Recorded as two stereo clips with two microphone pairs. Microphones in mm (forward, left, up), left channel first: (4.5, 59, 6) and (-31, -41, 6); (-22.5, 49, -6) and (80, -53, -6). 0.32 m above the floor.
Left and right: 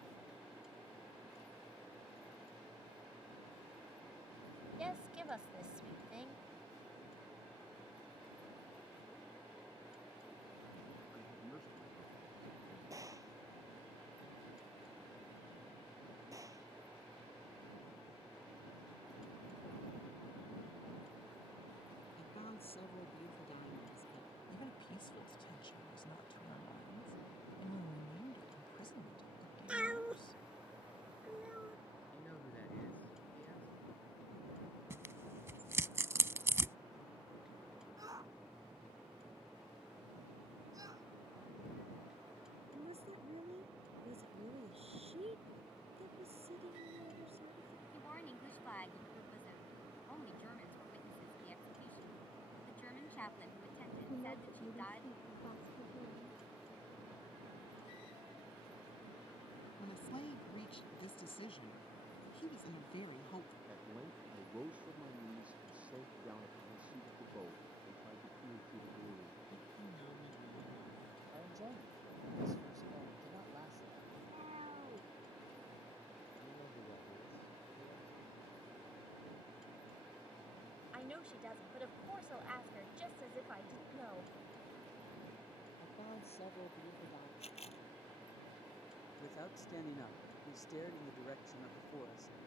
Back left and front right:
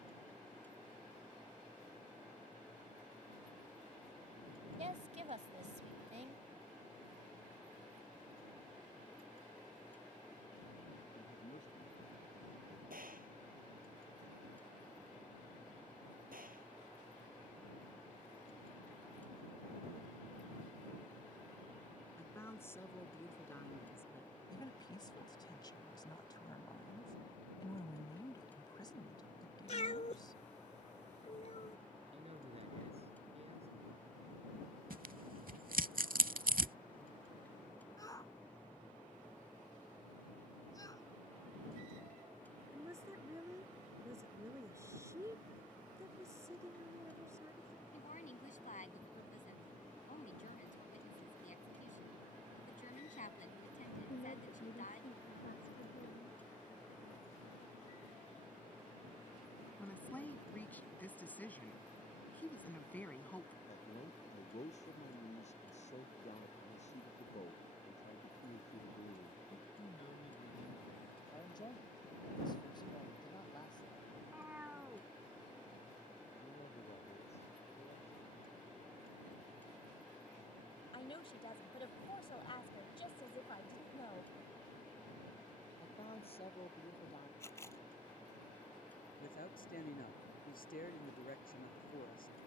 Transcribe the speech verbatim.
Yes, give us this sweet thing. I found several beautiful diamonds, but even peaceful detention was not to our minds, and we remained in imprisonment for years. I know who that is. Was that really, was it really a sheep that was sitting on the other side? He wore an English flag with a purpose of only Germans were witnesses to the execution. The German chaplain who attended said that she died. When a slave reached this decision, he was in a very hopeful. At length, I rose from my knees and sank down upon the seat of the boat and tried to peer through the gloom. Did you know me really well? I enjoyed it. This first moment did not last long. Oh! You know who that is? I know she doesn't, but of course I'll ask her, just as if I didn't know. I found several beautiful diamonds. Without standing up, he stared in the direction of the forest.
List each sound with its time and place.
4.8 s a woman speaking: 30° right
11.1 s a man speaking: 155° left
12.9 s a gunshot: 55° right
22.2 s a woman speaking: 60° left
24.5 s a woman speaking: 80° left
29.7 s a cat meowing: 170° left
32.1 s a man speaking: 5° right
34.9 s tearing paper: 45° right
38.0 s a shout: 160° right
42.7 s a woman speaking: 115° right
47.9 s a woman speaking: 145° left
54.1 s a woman speaking: 115° left
59.8 s a woman speaking: 55° left
63.7 s a man speaking: 170° left
69.5 s a man speaking: 90° left
71.3 s a man speaking: 165° right
74.2 s a cat meowing: 125° right
76.4 s a man speaking: 95° left
80.9 s a woman speaking: 175° left
85.8 s a woman speaking: 85° left
87.4 s a camera shutter: 65° left
89.2 s a man speaking: 125° left